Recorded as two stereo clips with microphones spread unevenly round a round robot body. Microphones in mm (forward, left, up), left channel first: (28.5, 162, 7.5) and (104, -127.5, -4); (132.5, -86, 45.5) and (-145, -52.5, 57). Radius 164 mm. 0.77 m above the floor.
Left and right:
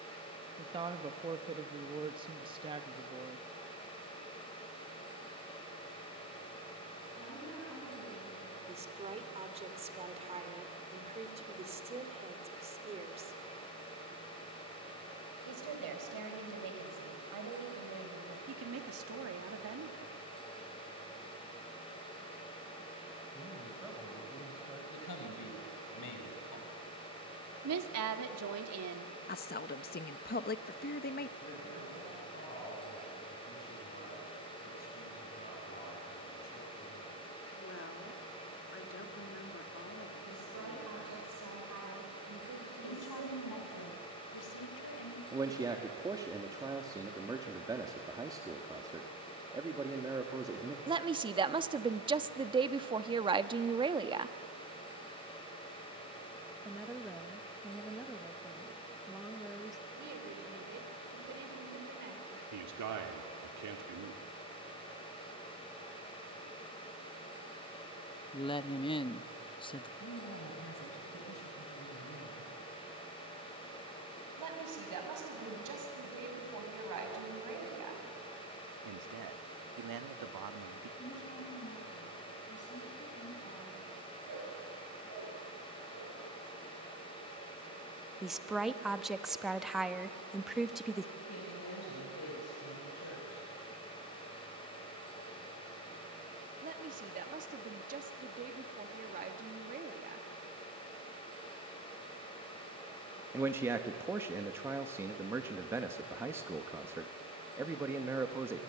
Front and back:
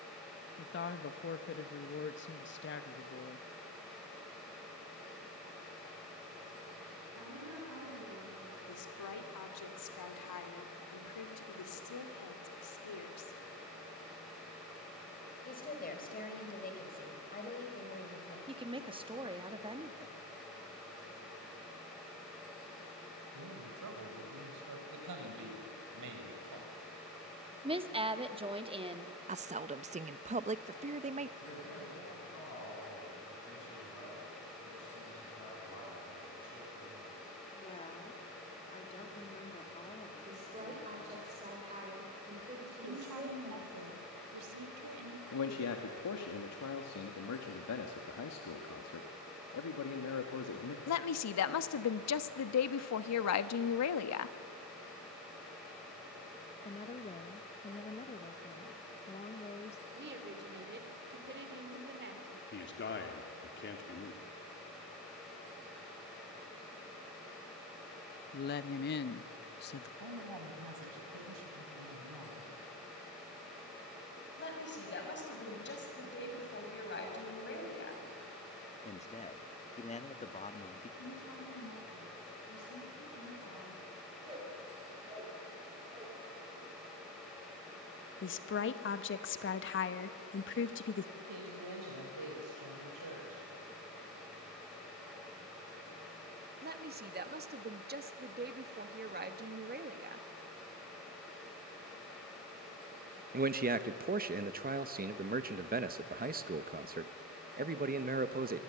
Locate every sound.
0.6 s a woman speaking: 10° right, 1.0 m
7.2 s a woman speaking: 155° right, 7 m
8.7 s a woman speaking: 5° right, 2.5 m
15.4 s a woman speaking: 65° right, 4.5 m
18.5 s a woman speaking: 115° right, 1.7 m
23.3 s a man speaking: 165° right, 3.5 m
24.9 s a man speaking: 145° left, 4.5 m
27.6 s a woman speaking: 115° right, 1.7 m
29.3 s a woman speaking: 130° left, 0.5 m
31.4 s a man speaking: 45° left, 10 m
37.5 s a woman speaking: 60° left, 2 m
40.2 s a woman speaking: 120° right, 4.5 m
42.8 s a woman speaking: 140° left, 3 m
45.3 s a man speaking: straight ahead, 1.7 m
50.9 s a woman speaking: 5° right, 1.1 m
56.6 s a woman speaking: 15° left, 1.1 m
59.9 s a woman speaking: 135° right, 3 m
62.5 s a man speaking: 55° right, 2 m
68.3 s a woman speaking: 35° left, 0.5 m
70.0 s a man speaking: 160° left, 4.5 m
74.4 s a woman speaking: 55° right, 6.5 m
78.8 s a man speaking: 75° right, 1.2 m
81.0 s a woman speaking: 40° left, 8.5 m
84.1 s a squeak: 115° right, 7 m
88.2 s a woman speaking: 10° left, 1.2 m
91.2 s a woman speaking: 155° left, 3.5 m
96.6 s a woman speaking: 135° right, 1.4 m
103.3 s a man speaking: 150° right, 1.0 m